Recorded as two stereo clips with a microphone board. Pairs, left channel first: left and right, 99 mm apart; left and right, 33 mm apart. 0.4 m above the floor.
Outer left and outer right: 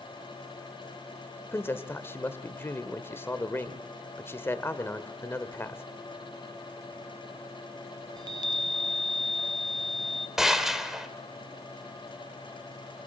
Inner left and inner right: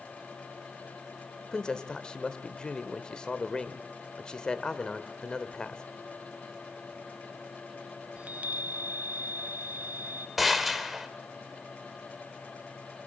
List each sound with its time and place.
1.5 s a man speaking: 20° left (ahead or behind), 1.2 m
8.2 s a chime: 45° right (ahead or behind), 0.8 m
10.4 s a gunshot: 5° right (ahead or behind), 1.7 m